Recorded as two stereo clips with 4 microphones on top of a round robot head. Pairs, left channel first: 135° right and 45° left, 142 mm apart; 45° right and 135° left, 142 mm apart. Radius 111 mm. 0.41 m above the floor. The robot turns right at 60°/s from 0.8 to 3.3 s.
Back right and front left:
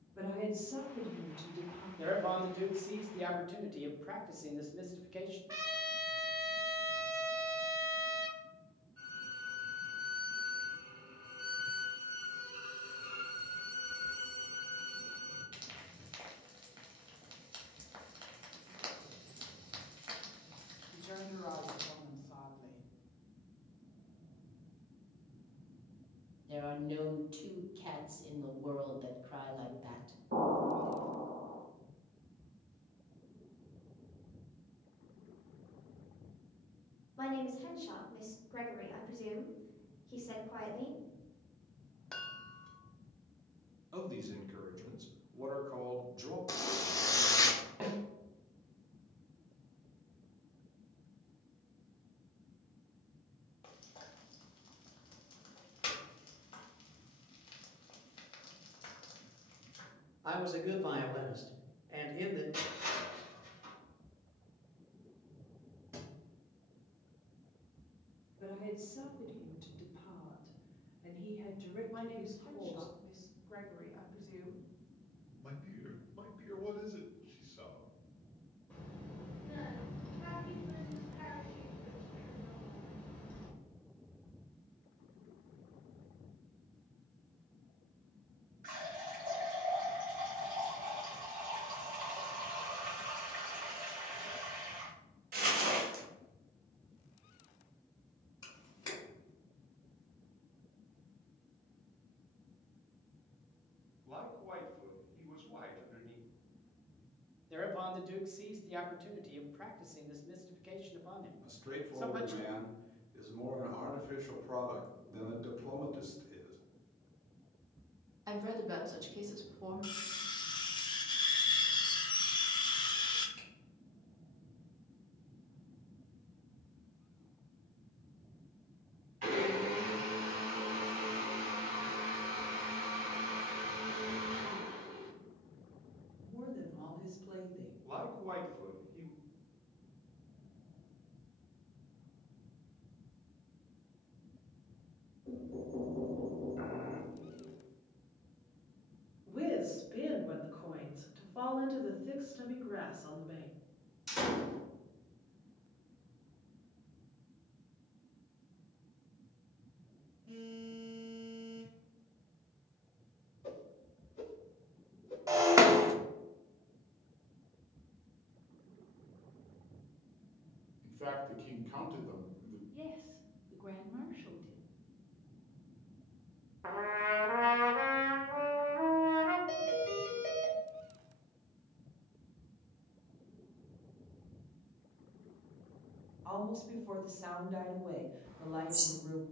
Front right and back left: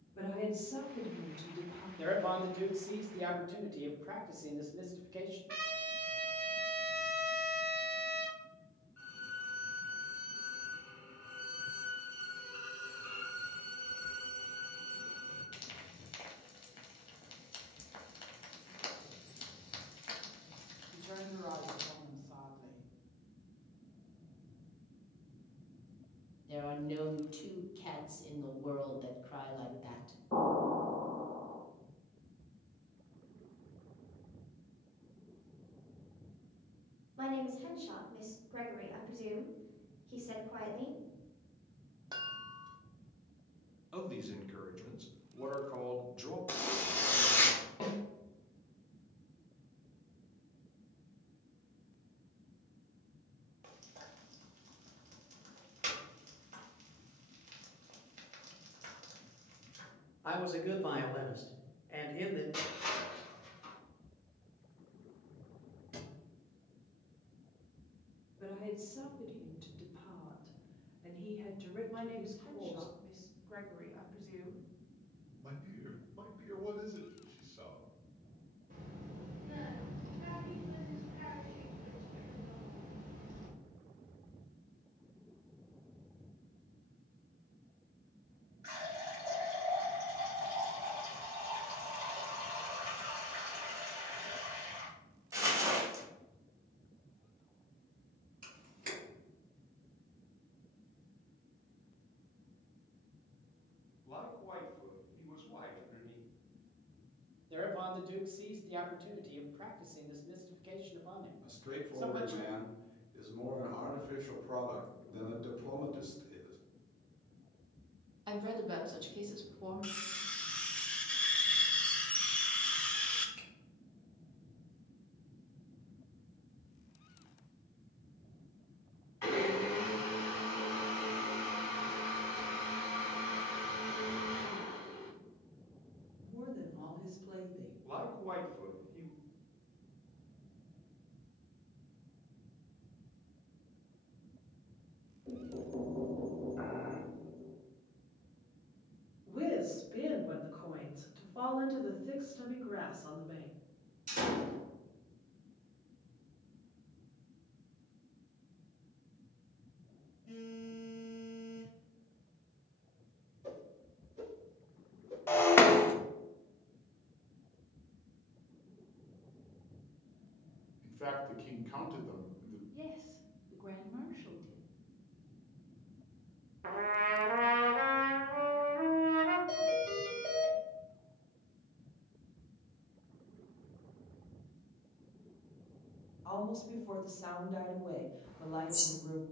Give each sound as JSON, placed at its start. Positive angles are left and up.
{"t": 0.1, "sound": "a woman speaking", "azimuth_deg": -20, "distance_m": 1.2}
{"t": 2.0, "sound": "a man speaking", "azimuth_deg": 55, "distance_m": 0.8}
{"t": 5.5, "sound": "a trumpet", "azimuth_deg": 115, "distance_m": 0.5}
{"t": 9.0, "sound": "a violin", "azimuth_deg": 30, "distance_m": 1.5}
{"t": 15.5, "sound": "frying", "azimuth_deg": 0, "distance_m": 0.9}
{"t": 20.9, "sound": "a woman speaking", "azimuth_deg": 180, "distance_m": 1.0}
{"t": 26.5, "sound": "a woman speaking", "azimuth_deg": 5, "distance_m": 1.2}
{"t": 30.3, "sound": "an explosion", "azimuth_deg": 25, "distance_m": 1.3}
{"t": 37.2, "sound": "a woman speaking", "azimuth_deg": 170, "distance_m": 1.7}
{"t": 42.1, "sound": "a chime", "azimuth_deg": 150, "distance_m": 0.6}
{"t": 43.9, "sound": "a man speaking", "azimuth_deg": 55, "distance_m": 0.8}
{"t": 46.5, "sound": "a zipper", "azimuth_deg": -105, "distance_m": 0.6}
{"t": 47.8, "sound": "a snare drum", "azimuth_deg": -15, "distance_m": 1.1}
{"t": 53.6, "sound": "frying", "azimuth_deg": 170, "distance_m": 0.6}
{"t": 60.2, "sound": "a man speaking", "azimuth_deg": 15, "distance_m": 0.9}
{"t": 62.5, "sound": "crushing", "azimuth_deg": 45, "distance_m": 1.6}
{"t": 65.9, "sound": "a thud", "azimuth_deg": 120, "distance_m": 0.7}
{"t": 68.4, "sound": "a woman speaking", "azimuth_deg": -125, "distance_m": 1.4}
{"t": 71.9, "sound": "a woman speaking", "azimuth_deg": -140, "distance_m": 1.3}
{"t": 75.4, "sound": "a man speaking", "azimuth_deg": 145, "distance_m": 1.4}
{"t": 78.7, "sound": "a child speaking", "azimuth_deg": 145, "distance_m": 1.3}
{"t": 88.6, "sound": "a running tap", "azimuth_deg": 65, "distance_m": 1.9}
{"t": 95.3, "sound": "crumpling", "azimuth_deg": 60, "distance_m": 0.7}
{"t": 98.4, "sound": "a camera shutter", "azimuth_deg": 165, "distance_m": 1.4}
{"t": 104.0, "sound": "a man speaking", "azimuth_deg": -30, "distance_m": 1.0}
{"t": 107.5, "sound": "a man speaking", "azimuth_deg": 130, "distance_m": 0.9}
{"t": 111.4, "sound": "a man speaking", "azimuth_deg": 100, "distance_m": 1.4}
{"t": 118.3, "sound": "a woman speaking", "azimuth_deg": 100, "distance_m": 0.9}
{"t": 119.8, "sound": "cutlery clinking", "azimuth_deg": -120, "distance_m": 0.5}
{"t": 123.4, "sound": "a finger snap", "azimuth_deg": 55, "distance_m": 1.5}
{"t": 129.2, "sound": "a blender", "azimuth_deg": 25, "distance_m": 1.9}
{"t": 136.2, "sound": "a woman speaking", "azimuth_deg": 150, "distance_m": 1.2}
{"t": 137.8, "sound": "a man speaking", "azimuth_deg": 65, "distance_m": 1.4}
{"t": 145.2, "sound": "knocking", "azimuth_deg": -155, "distance_m": 1.5}
{"t": 146.6, "sound": "boiling", "azimuth_deg": -135, "distance_m": 1.3}
{"t": 149.3, "sound": "a woman speaking", "azimuth_deg": 120, "distance_m": 1.4}
{"t": 154.1, "sound": "a door slam", "azimuth_deg": 135, "distance_m": 1.2}
{"t": 160.2, "sound": "a phone buzzing", "azimuth_deg": -5, "distance_m": 0.7}
{"t": 163.4, "sound": "a whoosh", "azimuth_deg": 180, "distance_m": 1.3}
{"t": 165.3, "sound": "breaking glass", "azimuth_deg": 10, "distance_m": 0.6}
{"t": 170.8, "sound": "a man speaking", "azimuth_deg": 35, "distance_m": 1.5}
{"t": 172.7, "sound": "a woman speaking", "azimuth_deg": 105, "distance_m": 0.8}
{"t": 176.6, "sound": "a trumpet", "azimuth_deg": 115, "distance_m": 0.6}
{"t": 179.5, "sound": "a doorbell", "azimuth_deg": 155, "distance_m": 1.4}
{"t": 186.2, "sound": "a woman speaking", "azimuth_deg": -20, "distance_m": 1.2}
{"t": 188.2, "sound": "a bird", "azimuth_deg": 45, "distance_m": 1.0}